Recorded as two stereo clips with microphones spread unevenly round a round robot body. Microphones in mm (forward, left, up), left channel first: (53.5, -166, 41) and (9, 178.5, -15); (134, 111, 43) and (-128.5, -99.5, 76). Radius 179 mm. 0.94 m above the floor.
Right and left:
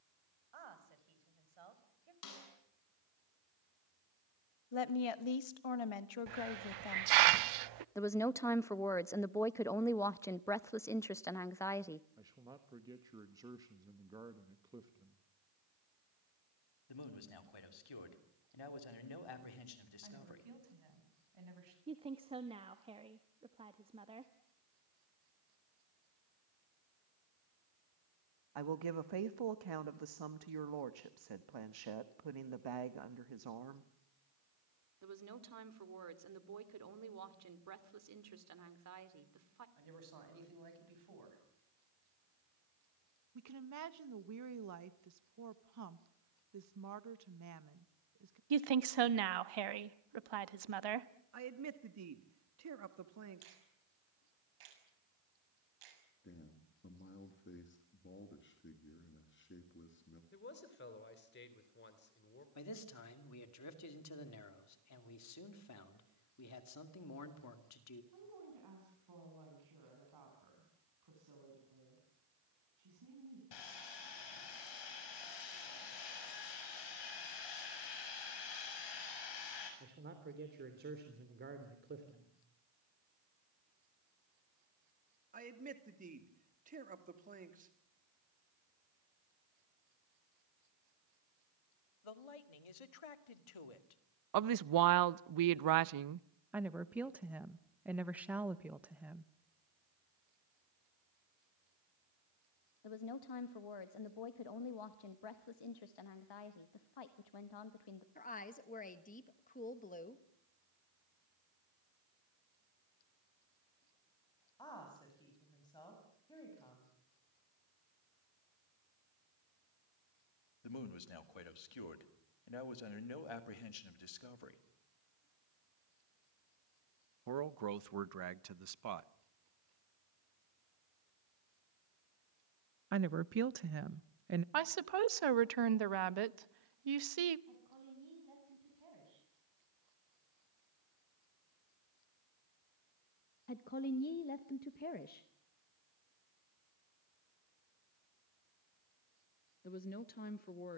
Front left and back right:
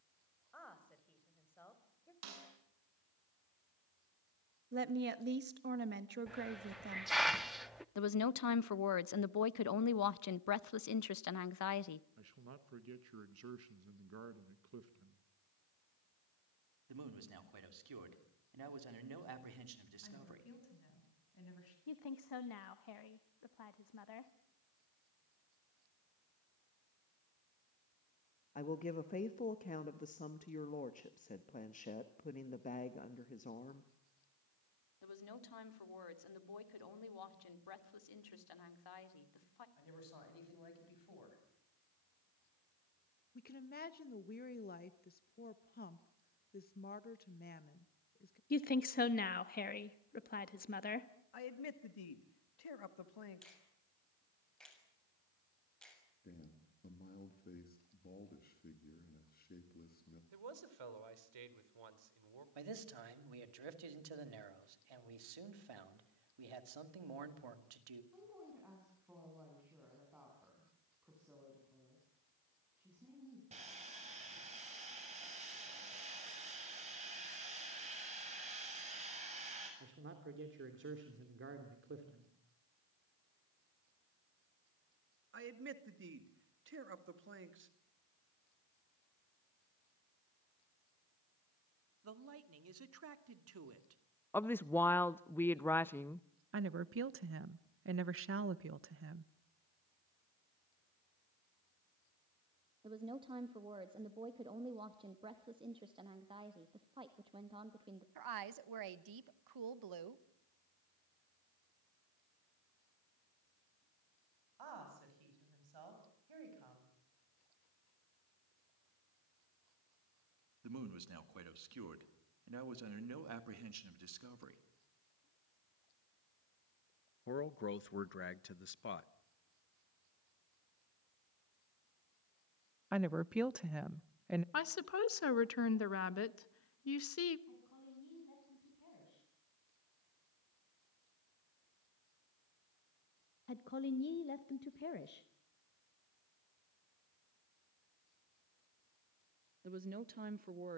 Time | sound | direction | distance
0.5 | a woman speaking | 125° left | 4.5 m
2.2 | a snare drum | 125° right | 9 m
4.7 | a woman speaking | 80° right | 1.4 m
6.3 | a hiss | 135° left | 0.5 m
8.0 | a woman speaking | 5° left | 0.8 m
12.2 | a man speaking | 170° left | 1.4 m
16.9 | a man speaking | 110° right | 3 m
20.0 | a woman speaking | 90° left | 9 m
21.9 | a woman speaking | 25° left | 1.3 m
28.6 | a woman speaking | 105° left | 1.3 m
35.0 | a woman speaking | 55° left | 3 m
39.8 | a man speaking | 65° left | 8 m
43.4 | a woman speaking | 90° left | 1.3 m
48.5 | a woman speaking | 100° left | 1.3 m
51.3 | a man speaking | 55° left | 1.3 m
53.4 | a finger snap | 125° left | 6.5 m
56.2 | a man speaking | 20° right | 2 m
60.3 | a man speaking | 145° right | 3 m
62.5 | a man speaking | 130° right | 2.5 m
68.1 | a woman speaking | 135° left | 7 m
73.5 | sawing | 70° right | 8 m
79.8 | a man speaking | 160° left | 3 m
85.3 | a man speaking | 160° left | 2.5 m
92.0 | a man speaking | 90° right | 2.0 m
94.3 | a woman speaking | 120° left | 0.5 m
96.5 | a woman speaking | 175° left | 1.0 m
102.8 | a woman speaking | 65° right | 1.5 m
108.2 | a woman speaking | 155° right | 1.4 m
114.6 | a woman speaking | 165° right | 7 m
120.6 | a man speaking | 100° right | 2 m
127.3 | a man speaking | 85° left | 0.8 m
132.9 | a woman speaking | 125° left | 0.5 m
134.5 | a woman speaking | 90° left | 0.9 m
137.5 | a woman speaking | 80° left | 6.5 m
143.5 | a woman speaking | 15° right | 0.9 m
149.6 | a woman speaking | 120° right | 0.8 m